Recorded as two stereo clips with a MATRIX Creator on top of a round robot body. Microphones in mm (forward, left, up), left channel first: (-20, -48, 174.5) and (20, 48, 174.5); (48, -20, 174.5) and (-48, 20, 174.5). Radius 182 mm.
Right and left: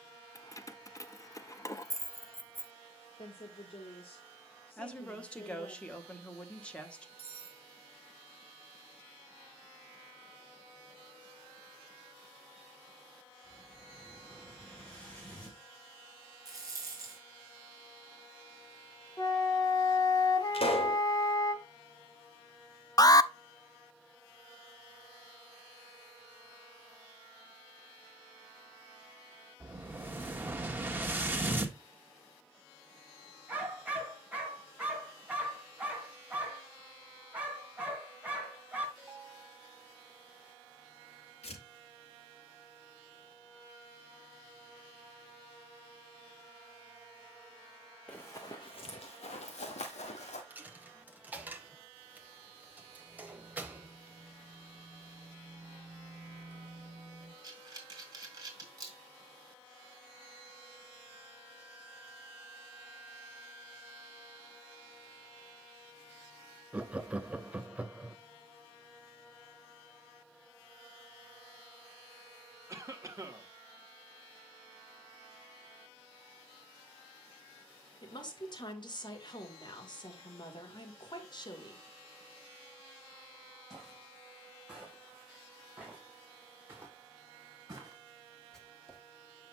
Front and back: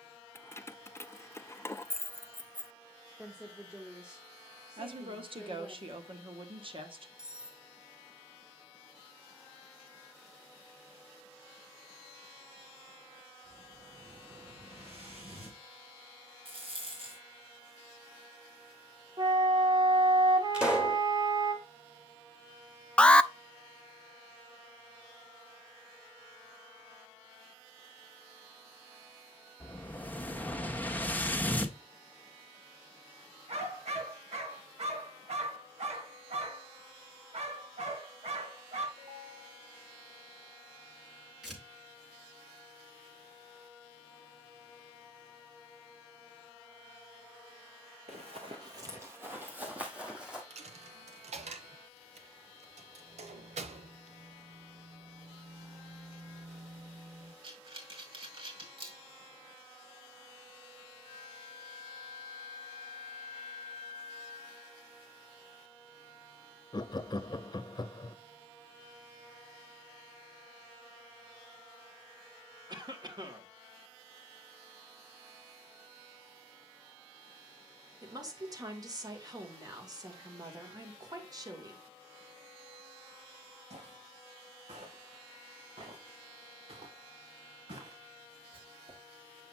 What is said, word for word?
Then said the days. As we rose to go, she opened her wooden chest, It must be time to sight home now, said her mother. I am quite chilly.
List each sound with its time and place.
0.3 s keys jangling: 75° right, 0.6 m
3.2 s a woman speaking: 125° right, 1.9 m
4.8 s a woman speaking: 170° left, 1.5 m
7.2 s cutlery clinking: 75° left, 1.0 m
13.4 s an explosion: 170° left, 4.5 m
16.4 s a rattle: 125° left, 4 m
19.2 s a flute: 160° right, 2.0 m
20.5 s a pop: 120° right, 2.5 m
23.0 s an alarm: 95° right, 0.7 m
29.6 s an explosion: 25° left, 1.4 m
33.5 s a dog barking: 145° left, 2.5 m
39.0 s a ringtone: 140° left, 4.5 m
41.4 s tearing paper: 115° right, 4 m
48.1 s running footsteps: 165° left, 0.5 m; by 50.4 s 120° right, 1.3 m
50.5 s a dropped coin: 145° left, 0.7 m
57.4 s breathing: 125° left, 3 m
61.0 s a flute: 140° left, 3.5 m
66.7 s laughter: 5° right, 0.8 m
72.7 s a cough: 120° left, 1.6 m
78.0 s a woman speaking: 155° right, 2 m
83.7 s footsteps: 155° left, 4.5 m; by 88.0 s 120° left, 3 m
88.5 s writing: 165° left, 2 m